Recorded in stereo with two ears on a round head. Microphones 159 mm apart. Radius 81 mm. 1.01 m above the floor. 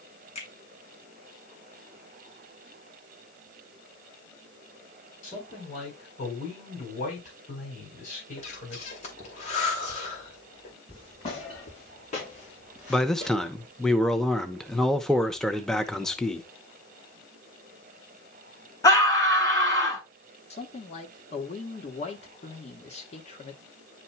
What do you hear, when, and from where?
0.3 s a finger snap: 35° left (ahead or behind), 4 m
5.2 s a man speaking: 45° left (ahead or behind), 4.5 m
8.4 s breathing: 40° left (ahead or behind), 2.5 m
10.9 s footsteps: 35° left (ahead or behind), 5 m; by 13.3 s 45° left (ahead or behind), 4 m
12.9 s a man speaking: centre (ahead or behind), 0.7 m
18.8 s a scream: 20° left (ahead or behind), 3.5 m
20.5 s a man speaking: 40° left (ahead or behind), 1.8 m